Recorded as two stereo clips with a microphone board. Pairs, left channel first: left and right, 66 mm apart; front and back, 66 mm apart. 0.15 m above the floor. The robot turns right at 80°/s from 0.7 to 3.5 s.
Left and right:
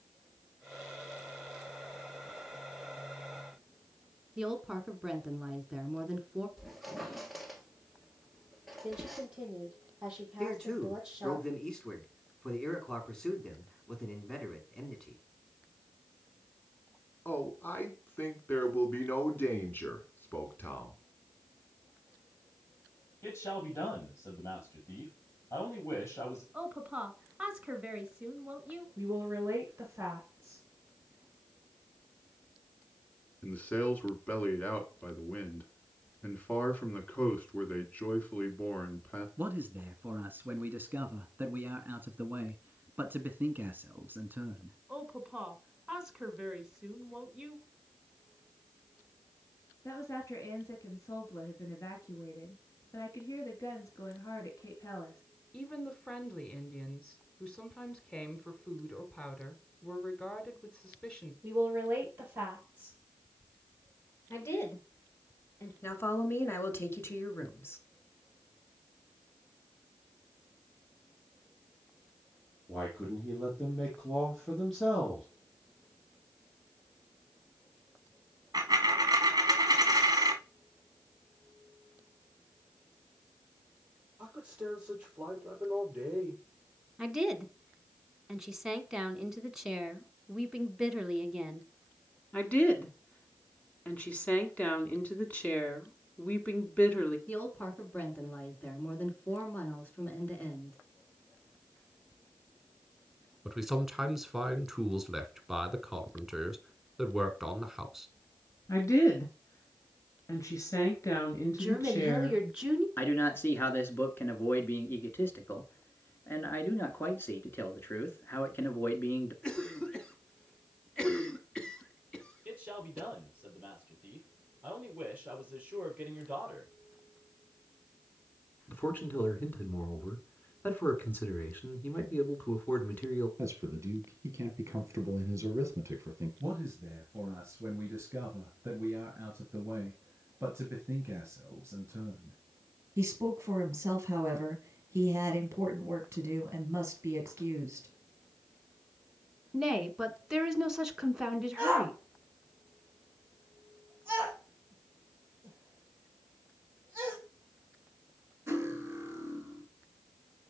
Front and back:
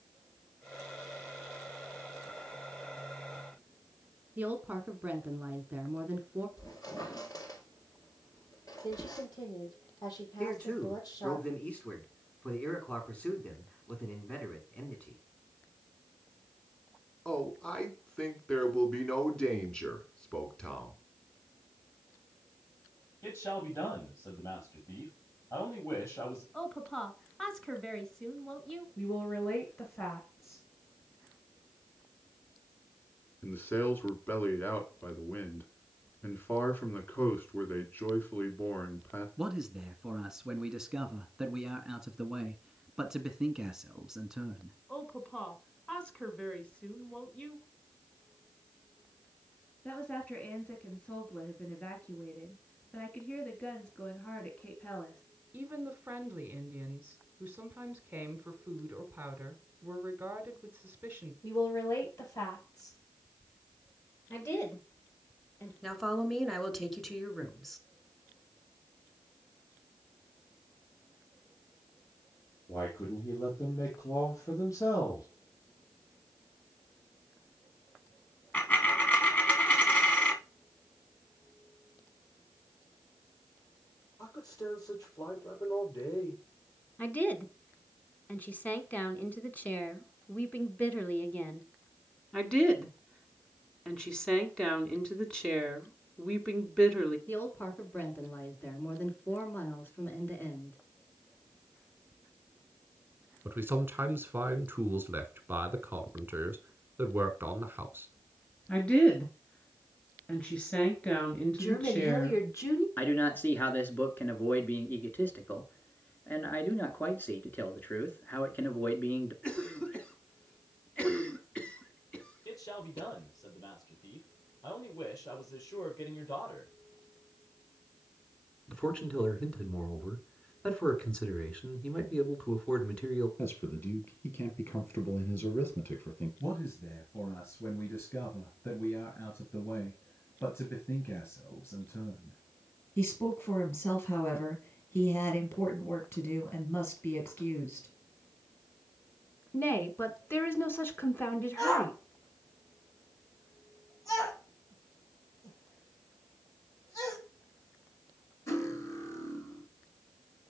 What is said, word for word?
The old park of Brenton lies there, more than four... Then she continued, as she passed her bullet shot. Drove them eastward, for the Iroquois pursued them with an inveterate enmity. Oh, I think there will be no danger, spoke Tom. It shall be done, said the master thief. I only wish I was... Oh, Papa, ask her very soon, won't you? We will relate the facts. And the sails were bellied out by the wind, and far from the coast were they joyfully borne past... What is there for us when we discover that we are out of the way, but to bethink ourselves and turn? Oh, Papa, ask her very soon, won't you? That was after Anzac and Sulphur had been evacuated, but I could hear the guns going hard at Cape Helles. Even the friendly Indians, who sometimes came for food or powder, were regarded with suspicion. We will relate the facts. I did. And now follow me and I will take you to your rooms. Why couldn't he let them make cloth for themselves? I could stand such fly flapping all day. I did. And she sank down into the chair, weeping bitterly again. I did. And she sank down into the chair, weeping bitterly. The old park of Brenton lies there, more than four miles from end to end. But we sometimes find tools left by the carpenters that worked on the house. I did. And she sank down into German the chair. Hilliard Junior I do not see how this book can avoid being egotistical, and I do not quite see, to tell the truth, how it can avoid being... It shall be done, said the master thief. I only wish I was as sure of getting your daughter. The fortune-teller hinted, moreover, that for a consideration he might be able to afford material... As for the Duke, he can't be comfortable in his arithmetic for thinking... What is there for us when we discover that we are out of the way, but to bethink ourselves and turn? He spoke for himself, however. He had important work to do and must be excused. Nay, but there is no such confounded hurry.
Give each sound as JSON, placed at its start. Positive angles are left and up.
{"t": 4.4, "sound": "a woman speaking", "azimuth_deg": -155, "distance_m": 1.3}
{"t": 6.6, "sound": "a squeak", "azimuth_deg": 0, "distance_m": 1.6}
{"t": 8.8, "sound": "a woman speaking", "azimuth_deg": -15, "distance_m": 4.0}
{"t": 10.4, "sound": "a man speaking", "azimuth_deg": 30, "distance_m": 1.7}
{"t": 17.2, "sound": "a man speaking", "azimuth_deg": 65, "distance_m": 1.3}
{"t": 23.2, "sound": "a man speaking", "azimuth_deg": 45, "distance_m": 4.0}
{"t": 26.5, "sound": "a woman speaking", "azimuth_deg": -60, "distance_m": 1.5}
{"t": 29.0, "sound": "a woman speaking", "azimuth_deg": -40, "distance_m": 1.7}
{"t": 33.4, "sound": "a man speaking", "azimuth_deg": 40, "distance_m": 1.7}
{"t": 39.4, "sound": "a man speaking", "azimuth_deg": -105, "distance_m": 1.1}
{"t": 44.9, "sound": "a woman speaking", "azimuth_deg": -30, "distance_m": 1.5}
{"t": 49.9, "sound": "a woman speaking", "azimuth_deg": 65, "distance_m": 2.5}
{"t": 55.5, "sound": "a woman speaking", "azimuth_deg": 155, "distance_m": 1.1}
{"t": 61.4, "sound": "a woman speaking", "azimuth_deg": -30, "distance_m": 4.0}
{"t": 64.3, "sound": "a woman speaking", "azimuth_deg": 45, "distance_m": 3.5}
{"t": 65.8, "sound": "a woman speaking", "azimuth_deg": 85, "distance_m": 1.4}
{"t": 72.7, "sound": "a man speaking", "azimuth_deg": 5, "distance_m": 2.5}
{"t": 78.5, "sound": "a dropped coin", "azimuth_deg": -65, "distance_m": 1.2}
{"t": 84.2, "sound": "a man speaking", "azimuth_deg": -15, "distance_m": 4.5}
{"t": 87.0, "sound": "a woman speaking", "azimuth_deg": -15, "distance_m": 1.1}
{"t": 92.3, "sound": "a woman speaking", "azimuth_deg": 60, "distance_m": 1.4}
{"t": 97.3, "sound": "a woman speaking", "azimuth_deg": 40, "distance_m": 2.0}
{"t": 103.5, "sound": "a man speaking", "azimuth_deg": -175, "distance_m": 1.2}
{"t": 108.7, "sound": "a woman speaking", "azimuth_deg": 70, "distance_m": 1.7}
{"t": 111.6, "sound": "a woman speaking", "azimuth_deg": -15, "distance_m": 1.6}
{"t": 113.0, "sound": "a man speaking", "azimuth_deg": 50, "distance_m": 1.5}
{"t": 119.4, "sound": "a cough", "azimuth_deg": 40, "distance_m": 1.1}
{"t": 122.5, "sound": "a man speaking", "azimuth_deg": -20, "distance_m": 3.5}
{"t": 128.7, "sound": "a man speaking", "azimuth_deg": 60, "distance_m": 1.7}
{"t": 133.4, "sound": "a man speaking", "azimuth_deg": -50, "distance_m": 2.5}
{"t": 136.4, "sound": "a man speaking", "azimuth_deg": -45, "distance_m": 1.8}
{"t": 143.0, "sound": "a woman speaking", "azimuth_deg": -45, "distance_m": 3.0}
{"t": 149.5, "sound": "a woman speaking", "azimuth_deg": -15, "distance_m": 1.4}
{"t": 151.6, "sound": "a shout", "azimuth_deg": -30, "distance_m": 3.5}
{"t": 158.5, "sound": "cutlery clinking", "azimuth_deg": -40, "distance_m": 1.7}